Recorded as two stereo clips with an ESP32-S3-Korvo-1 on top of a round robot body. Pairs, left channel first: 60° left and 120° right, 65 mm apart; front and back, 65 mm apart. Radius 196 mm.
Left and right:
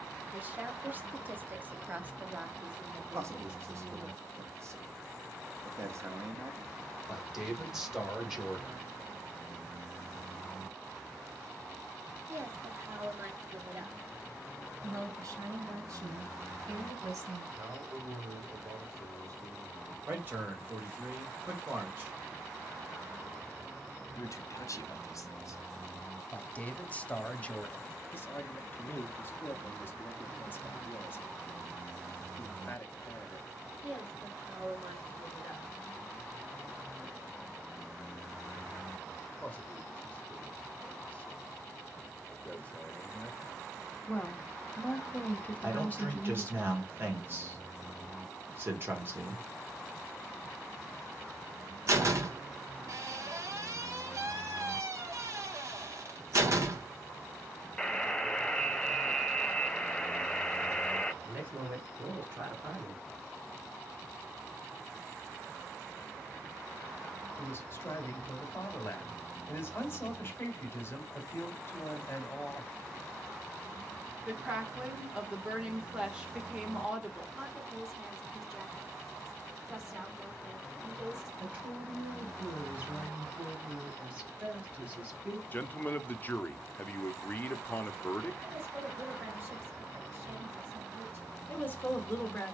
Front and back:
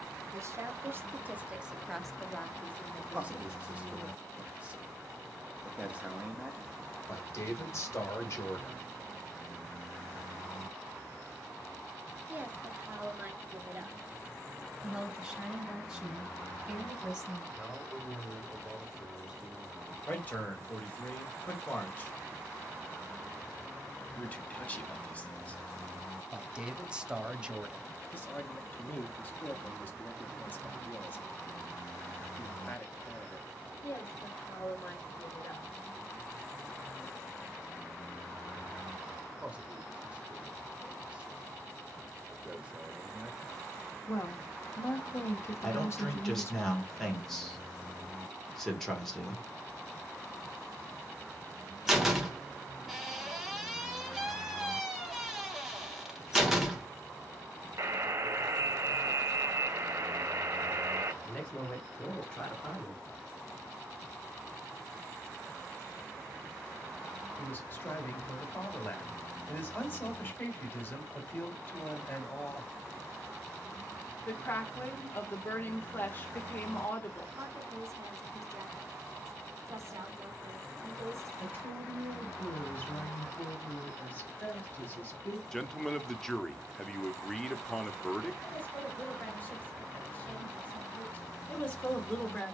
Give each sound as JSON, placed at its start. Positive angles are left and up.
{"t": 0.3, "sound": "a woman speaking", "azimuth_deg": -175, "distance_m": 1.3}
{"t": 3.1, "sound": "a man speaking", "azimuth_deg": -120, "distance_m": 1.7}
{"t": 7.1, "sound": "a man speaking", "azimuth_deg": -40, "distance_m": 2.0}
{"t": 12.3, "sound": "a woman speaking", "azimuth_deg": -135, "distance_m": 1.7}
{"t": 14.8, "sound": "a woman speaking", "azimuth_deg": -100, "distance_m": 3.0}
{"t": 17.6, "sound": "a man speaking", "azimuth_deg": -100, "distance_m": 2.5}
{"t": 20.1, "sound": "a man speaking", "azimuth_deg": -65, "distance_m": 2.0}
{"t": 24.1, "sound": "a man speaking", "azimuth_deg": 60, "distance_m": 1.3}
{"t": 26.3, "sound": "a man speaking", "azimuth_deg": 115, "distance_m": 1.1}
{"t": 28.1, "sound": "a man speaking", "azimuth_deg": 35, "distance_m": 0.9}
{"t": 33.8, "sound": "a woman speaking", "azimuth_deg": -45, "distance_m": 2.0}
{"t": 39.4, "sound": "a man speaking", "azimuth_deg": 120, "distance_m": 1.0}
{"t": 44.1, "sound": "a woman speaking", "azimuth_deg": 10, "distance_m": 1.2}
{"t": 45.6, "sound": "a man speaking", "azimuth_deg": -85, "distance_m": 2.0}
{"t": 51.9, "sound": "a door slam", "azimuth_deg": -95, "distance_m": 1.5}
{"t": 57.8, "sound": "a buzzer", "azimuth_deg": 140, "distance_m": 0.9}
{"t": 61.2, "sound": "a man speaking", "azimuth_deg": -70, "distance_m": 1.8}
{"t": 67.4, "sound": "a man speaking", "azimuth_deg": 30, "distance_m": 1.9}
{"t": 74.3, "sound": "a woman speaking", "azimuth_deg": -45, "distance_m": 1.3}
{"t": 77.3, "sound": "a woman speaking", "azimuth_deg": 170, "distance_m": 1.7}
{"t": 81.4, "sound": "a woman speaking", "azimuth_deg": -55, "distance_m": 2.5}
{"t": 85.5, "sound": "a man speaking", "azimuth_deg": 75, "distance_m": 1.0}
{"t": 88.4, "sound": "a woman speaking", "azimuth_deg": -65, "distance_m": 2.5}
{"t": 91.5, "sound": "a woman speaking", "azimuth_deg": 35, "distance_m": 1.5}